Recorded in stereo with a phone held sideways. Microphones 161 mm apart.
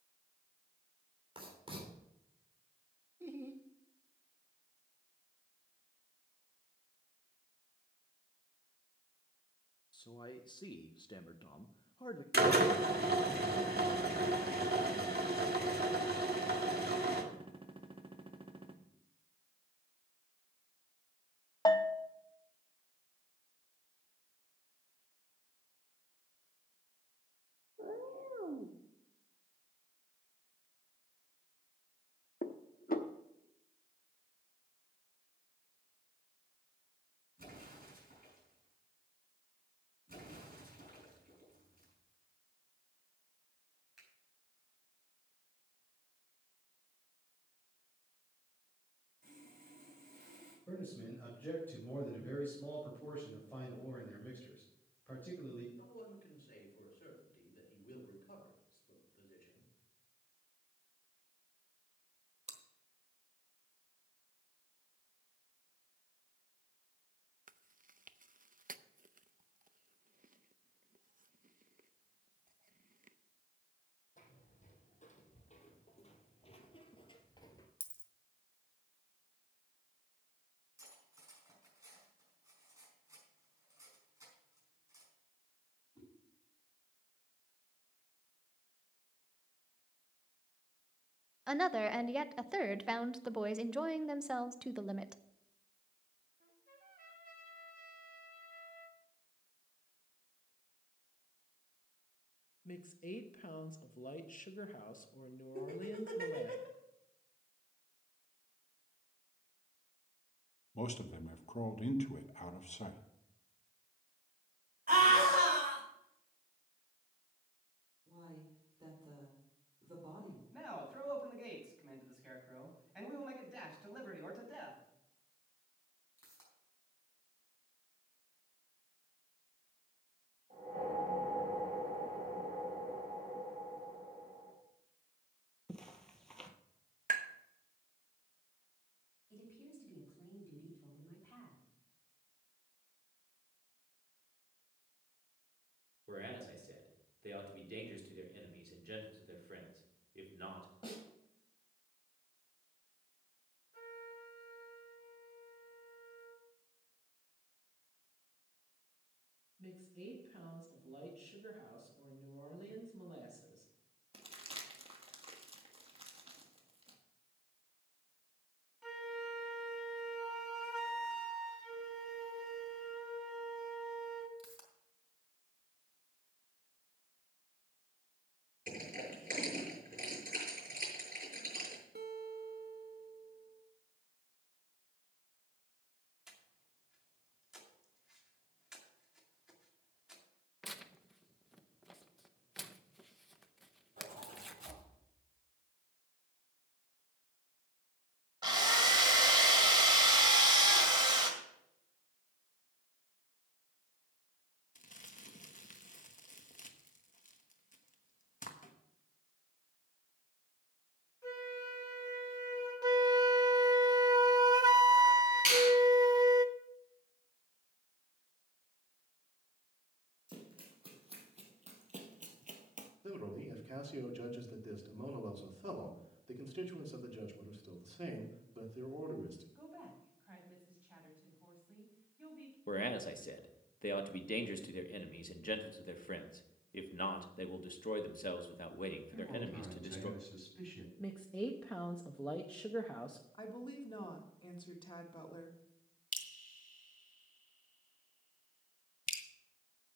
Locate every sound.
1.4 s writing: 35° right (ahead or behind), 4 m
3.2 s laughter: 15° right (ahead or behind), 1.2 m
9.9 s a man speaking: 30° left (ahead or behind), 0.7 m
12.3 s a drill: 80° right, 1.7 m
17.3 s a gunshot: 35° right (ahead or behind), 0.8 m
21.6 s a bell: 25° left (ahead or behind), 0.8 m
27.8 s a cat meowing: 65° right (ahead or behind), 1.0 m
32.4 s dishes clattering: 65° left (ahead or behind), 0.9 m
37.4 s an explosion: 60° right (ahead or behind), 6 m
44.0 s a finger snap: centre (ahead or behind), 5.5 m
49.2 s sawing: 80° right, 4.5 m
50.7 s a man speaking: 10° left (ahead or behind), 4 m
55.8 s a man speaking: 65° left (ahead or behind), 4 m
62.5 s chewing: 45° right (ahead or behind), 1.3 m
67.5 s chewing: 55° right (ahead or behind), 0.5 m
74.2 s footsteps: 55° left (ahead or behind), 2.5 m; by 77.7 s 20° left (ahead or behind), 1.1 m
77.8 s a dropped coin: 15° left (ahead or behind), 0.9 m
80.8 s cutlery clinking: 20° right (ahead or behind), 5 m
86.0 s a whoosh: 20° left (ahead or behind), 5 m
91.5 s a woman speaking: 5° right (ahead or behind), 0.6 m
96.4 s a trumpet: 65° right (ahead or behind), 2.0 m
102.7 s a woman speaking: 55° left (ahead or behind), 1.0 m
105.5 s laughter: 65° right (ahead or behind), 1.9 m
110.8 s a man speaking: 45° left (ahead or behind), 0.9 m
114.9 s a scream: 65° right (ahead or behind), 4.5 m
118.1 s a woman speaking: 30° right (ahead or behind), 3.5 m
120.5 s a man speaking: 5° right (ahead or behind), 7 m
126.2 s a pop: 15° left (ahead or behind), 5 m
130.5 s a whoosh: 55° right (ahead or behind), 5.5 m
135.7 s footsteps: 5° left (ahead or behind), 1.3 m
137.1 s tapping: 55° right (ahead or behind), 1.0 m
139.3 s a woman speaking: 15° left (ahead or behind), 5.5 m
146.1 s a man speaking: 80° right, 3 m
150.8 s a snare drum: 30° left (ahead or behind), 3.5 m
153.7 s a trumpet: 75° right (ahead or behind), 4.5 m
159.6 s a woman speaking: 50° right (ahead or behind), 5.5 m
164.1 s crumpling: 35° right (ahead or behind), 1.5 m
168.8 s a flute: centre (ahead or behind), 2.5 m
174.4 s a pop: 35° right (ahead or behind), 2.5 m
178.7 s crushing: 60° right (ahead or behind), 6.5 m
181.9 s a guitar: 75° right (ahead or behind), 0.9 m
186.3 s breathing: 5° right (ahead or behind), 2 m
190.6 s tearing paper: centre (ahead or behind), 0.9 m
194.0 s a zipper: 60° right (ahead or behind), 4 m
198.4 s a drill: 30° right (ahead or behind), 2 m
204.8 s crumpling: 55° left (ahead or behind), 1.2 m
211.2 s a flute: 15° left (ahead or behind), 5.5 m
212.8 s a flute: 25° right (ahead or behind), 0.7 m
215.4 s a finger snap: 55° right (ahead or behind), 4.5 m
220.3 s running footsteps: 30° right (ahead or behind), 3.5 m; by 222.9 s 55° right (ahead or behind), 1.6 m
223.0 s a man speaking: 45° right (ahead or behind), 2 m
229.6 s a woman speaking: 10° right (ahead or behind), 6.5 m
232.7 s a man speaking: 60° left (ahead or behind), 1.2 m
239.1 s a man speaking: centre (ahead or behind), 7.5 m
241.0 s a woman speaking: 10° left (ahead or behind), 0.9 m
243.3 s a woman speaking: 30° left (ahead or behind), 1.6 m
246.1 s dripping: 60° left (ahead or behind), 1.2 m